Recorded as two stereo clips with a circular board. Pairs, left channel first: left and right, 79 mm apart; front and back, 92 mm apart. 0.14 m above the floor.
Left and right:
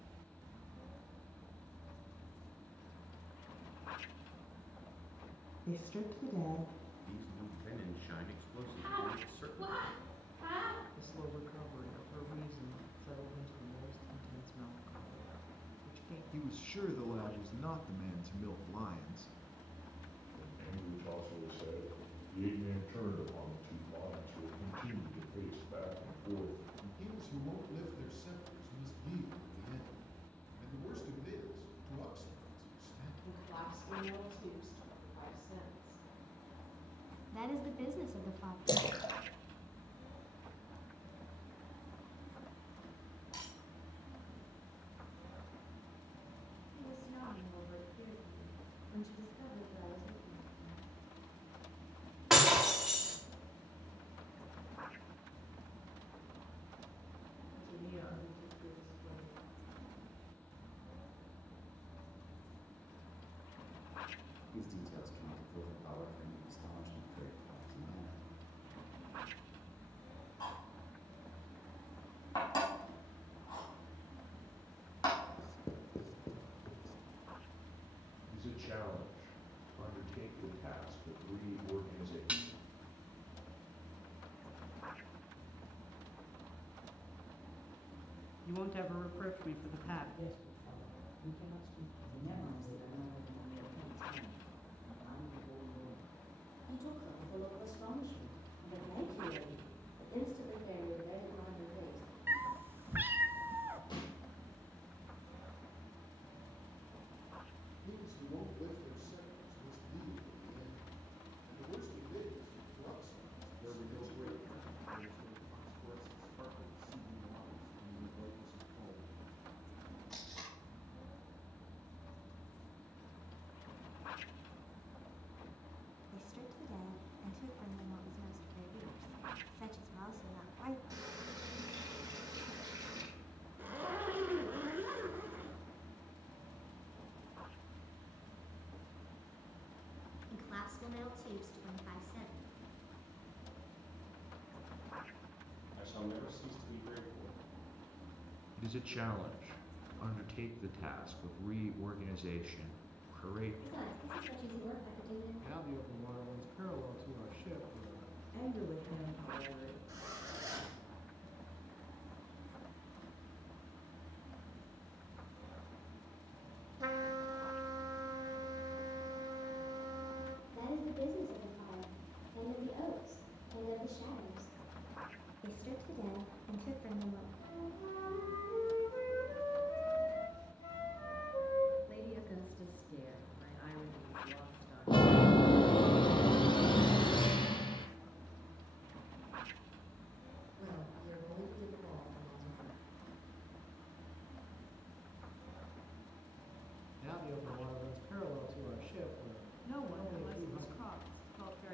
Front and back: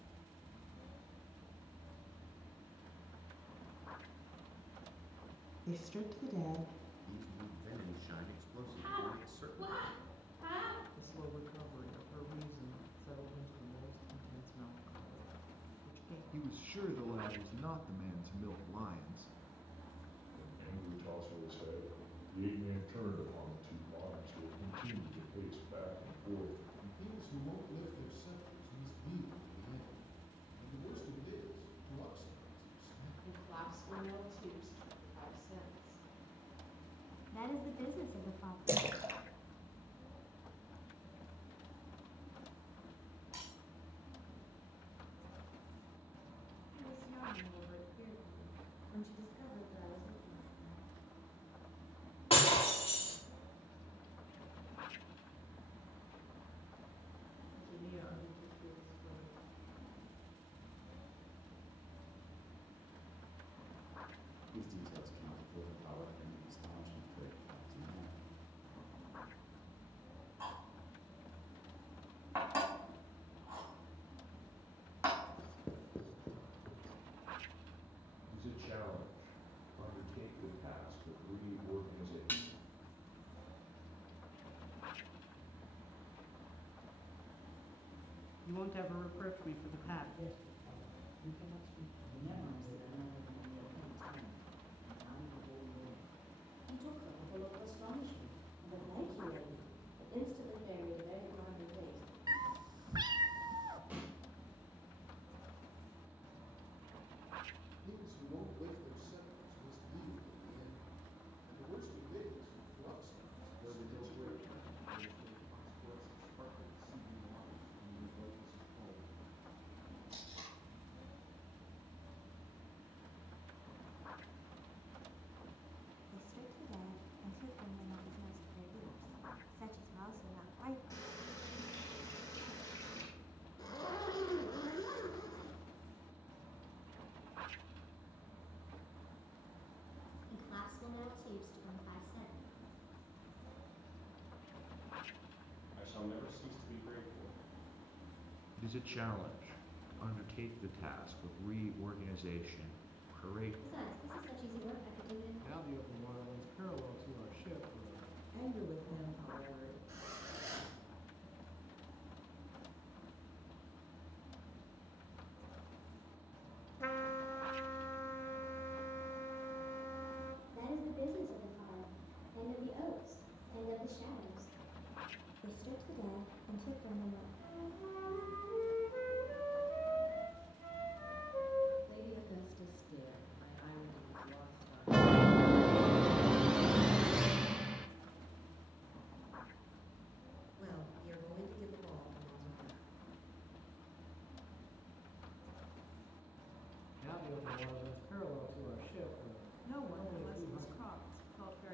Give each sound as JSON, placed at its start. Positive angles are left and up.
{"t": 5.7, "sound": "a woman speaking", "azimuth_deg": 90, "distance_m": 1.1}
{"t": 7.1, "sound": "a man speaking", "azimuth_deg": 150, "distance_m": 1.7}
{"t": 8.8, "sound": "a scream", "azimuth_deg": -140, "distance_m": 1.7}
{"t": 11.0, "sound": "a woman speaking", "azimuth_deg": 35, "distance_m": 1.3}
{"t": 16.3, "sound": "a man speaking", "azimuth_deg": 140, "distance_m": 1.0}
{"t": 20.4, "sound": "a man speaking", "azimuth_deg": 155, "distance_m": 4.5}
{"t": 27.0, "sound": "a man speaking", "azimuth_deg": 5, "distance_m": 3.5}
{"t": 33.2, "sound": "a woman speaking", "azimuth_deg": 90, "distance_m": 4.5}
{"t": 37.3, "sound": "a woman speaking", "azimuth_deg": -25, "distance_m": 1.2}
{"t": 38.7, "sound": "a splash", "azimuth_deg": 115, "distance_m": 0.9}
{"t": 43.3, "sound": "breaking glass", "azimuth_deg": 120, "distance_m": 3.5}
{"t": 46.8, "sound": "a woman speaking", "azimuth_deg": 55, "distance_m": 3.0}
{"t": 52.3, "sound": "breaking glass", "azimuth_deg": -5, "distance_m": 3.0}
{"t": 57.5, "sound": "a woman speaking", "azimuth_deg": 55, "distance_m": 1.6}
{"t": 64.5, "sound": "a man speaking", "azimuth_deg": 135, "distance_m": 3.0}
{"t": 70.4, "sound": "cutlery clinking", "azimuth_deg": 115, "distance_m": 5.5}
{"t": 75.4, "sound": "writing", "azimuth_deg": 75, "distance_m": 0.8}
{"t": 78.3, "sound": "a man speaking", "azimuth_deg": 180, "distance_m": 3.5}
{"t": 82.3, "sound": "dishes clattering", "azimuth_deg": -35, "distance_m": 0.8}
{"t": 88.5, "sound": "a man speaking", "azimuth_deg": 40, "distance_m": 1.1}
{"t": 90.2, "sound": "a man speaking", "azimuth_deg": 105, "distance_m": 5.5}
{"t": 92.1, "sound": "a man speaking", "azimuth_deg": 135, "distance_m": 5.0}
{"t": 96.7, "sound": "a woman speaking", "azimuth_deg": 130, "distance_m": 6.0}
{"t": 102.3, "sound": "a cat meowing", "azimuth_deg": -150, "distance_m": 0.5}
{"t": 103.9, "sound": "a snare drum", "azimuth_deg": 105, "distance_m": 4.5}
{"t": 107.8, "sound": "a man speaking", "azimuth_deg": 130, "distance_m": 6.0}
{"t": 113.6, "sound": "a man speaking", "azimuth_deg": -170, "distance_m": 1.4}
{"t": 120.1, "sound": "tape being pulled", "azimuth_deg": 175, "distance_m": 4.0}
{"t": 126.1, "sound": "a woman speaking", "azimuth_deg": -160, "distance_m": 1.1}
{"t": 130.9, "sound": "a running tap", "azimuth_deg": -50, "distance_m": 2.0}
{"t": 133.6, "sound": "a zipper", "azimuth_deg": -30, "distance_m": 0.8}
{"t": 140.3, "sound": "a woman speaking", "azimuth_deg": 10, "distance_m": 2.0}
{"t": 145.8, "sound": "a man speaking", "azimuth_deg": 70, "distance_m": 5.5}
{"t": 148.6, "sound": "a man speaking", "azimuth_deg": -140, "distance_m": 1.0}
{"t": 153.6, "sound": "a woman speaking", "azimuth_deg": 90, "distance_m": 4.5}
{"t": 155.4, "sound": "a man speaking", "azimuth_deg": -125, "distance_m": 1.2}
{"t": 158.3, "sound": "a woman speaking", "azimuth_deg": 140, "distance_m": 1.9}
{"t": 159.9, "sound": "a zipper", "azimuth_deg": -130, "distance_m": 2.5}
{"t": 166.8, "sound": "a trumpet", "azimuth_deg": -60, "distance_m": 0.9}
{"t": 170.5, "sound": "a woman speaking", "azimuth_deg": 125, "distance_m": 4.0}
{"t": 175.4, "sound": "a woman speaking", "azimuth_deg": 20, "distance_m": 2.5}
{"t": 177.4, "sound": "a flute", "azimuth_deg": 65, "distance_m": 5.5}
{"t": 181.9, "sound": "a woman speaking", "azimuth_deg": 25, "distance_m": 2.0}
{"t": 184.9, "sound": "a chime", "azimuth_deg": 100, "distance_m": 0.8}
{"t": 190.6, "sound": "a woman speaking", "azimuth_deg": -95, "distance_m": 2.5}
{"t": 197.0, "sound": "a man speaking", "azimuth_deg": -30, "distance_m": 1.8}
{"t": 199.7, "sound": "a woman speaking", "azimuth_deg": 40, "distance_m": 1.5}